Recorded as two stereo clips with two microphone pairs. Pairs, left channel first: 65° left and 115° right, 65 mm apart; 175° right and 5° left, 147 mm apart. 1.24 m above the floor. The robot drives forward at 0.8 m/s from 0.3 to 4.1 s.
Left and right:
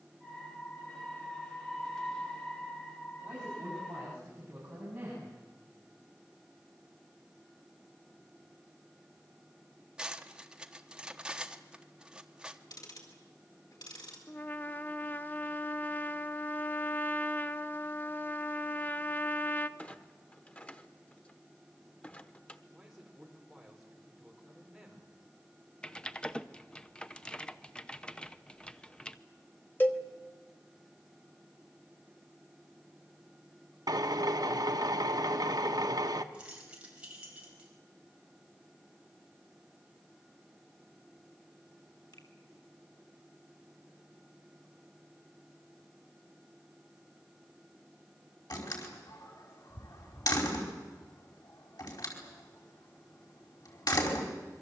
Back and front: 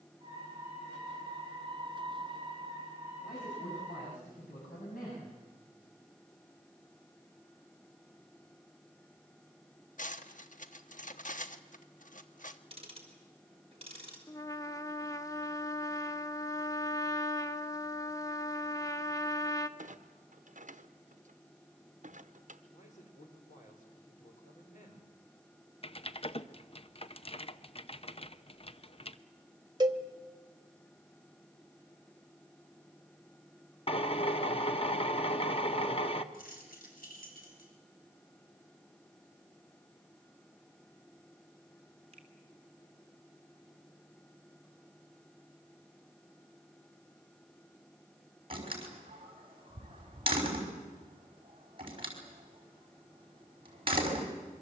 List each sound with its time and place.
3.2 s a man speaking: straight behind, 7.5 m
10.0 s cutlery clinking: 170° left, 1.1 m
12.7 s ticking: 55° left, 4.5 m
14.3 s a trumpet: 120° left, 0.8 m
19.8 s a clunk: straight ahead, 1.0 m
22.7 s a man speaking: 155° left, 5 m
25.8 s typing on a keyboard: 140° left, 0.7 m
29.8 s a cowbell: 30° left, 1.1 m
33.9 s a drill: 125° right, 1.3 m
36.3 s keys jangling: 170° left, 5 m
42.1 s a finger snap: 45° left, 3 m
48.5 s a door slam: 55° left, 5 m